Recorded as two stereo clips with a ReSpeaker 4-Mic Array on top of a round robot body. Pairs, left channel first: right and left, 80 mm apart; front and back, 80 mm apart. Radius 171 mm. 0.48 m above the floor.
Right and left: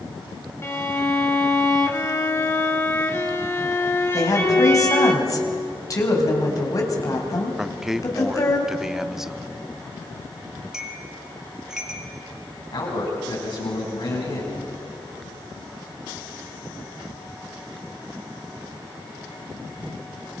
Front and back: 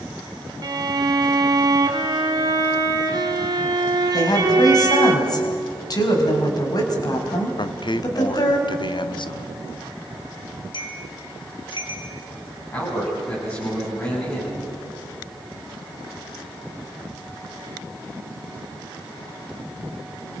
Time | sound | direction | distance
0.6 | a violin | 145° right | 2.5 m
4.1 | a woman speaking | 40° right | 4.5 m
7.6 | a man speaking | 5° left | 1.2 m
10.7 | a bell | 10° left | 3.5 m
12.7 | a man speaking | 60° right | 6.5 m